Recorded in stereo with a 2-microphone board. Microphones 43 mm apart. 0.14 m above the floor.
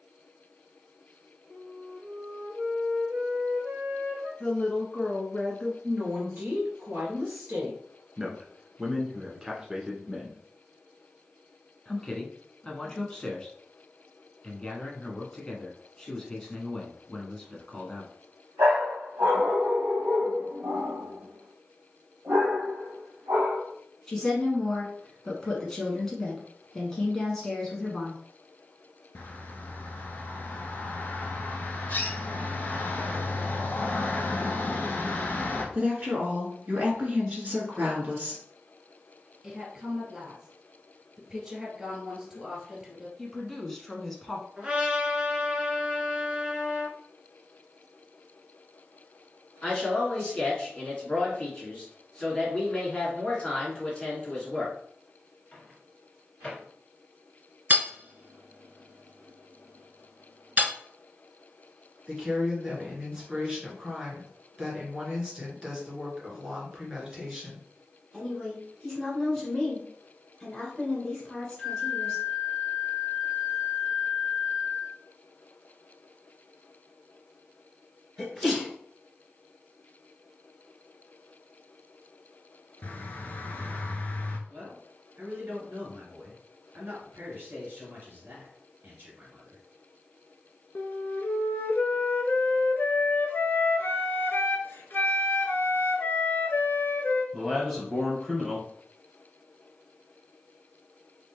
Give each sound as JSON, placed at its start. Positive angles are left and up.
{"t": 1.5, "sound": "a flute", "side_deg": -55, "distance_m": 1.8}
{"t": 4.4, "sound": "a woman speaking", "side_deg": 25, "distance_m": 1.3}
{"t": 5.8, "sound": "a woman speaking", "side_deg": -50, "distance_m": 2.0}
{"t": 8.2, "sound": "a man speaking", "side_deg": -15, "distance_m": 1.3}
{"t": 11.8, "sound": "a man speaking", "side_deg": 20, "distance_m": 1.1}
{"t": 18.6, "sound": "a dog barking", "side_deg": -80, "distance_m": 1.9}
{"t": 24.1, "sound": "a woman speaking", "side_deg": 10, "distance_m": 1.1}
{"t": 29.1, "sound": "a bird", "side_deg": 45, "distance_m": 1.0}
{"t": 35.8, "sound": "a woman speaking", "side_deg": -40, "distance_m": 1.5}
{"t": 39.4, "sound": "a woman speaking", "side_deg": -15, "distance_m": 2.0}
{"t": 43.2, "sound": "a woman speaking", "side_deg": 5, "distance_m": 1.1}
{"t": 44.6, "sound": "a trumpet", "side_deg": -25, "distance_m": 1.3}
{"t": 49.6, "sound": "a man speaking", "side_deg": 20, "distance_m": 2.0}
{"t": 55.5, "sound": "a microwave", "side_deg": 25, "distance_m": 1.7}
{"t": 57.7, "sound": "hammering", "side_deg": -50, "distance_m": 0.8}
{"t": 62.1, "sound": "a woman speaking", "side_deg": -15, "distance_m": 2.0}
{"t": 68.1, "sound": "a woman speaking", "side_deg": 5, "distance_m": 1.7}
{"t": 71.6, "sound": "a flute", "side_deg": -10, "distance_m": 2.0}
{"t": 78.2, "sound": "a sneeze", "side_deg": 5, "distance_m": 2.5}
{"t": 82.8, "sound": "a bird", "side_deg": 45, "distance_m": 0.7}
{"t": 84.5, "sound": "a man speaking", "side_deg": -55, "distance_m": 2.5}
{"t": 90.8, "sound": "a flute", "side_deg": 55, "distance_m": 0.7}
{"t": 97.3, "sound": "a man speaking", "side_deg": 0, "distance_m": 2.5}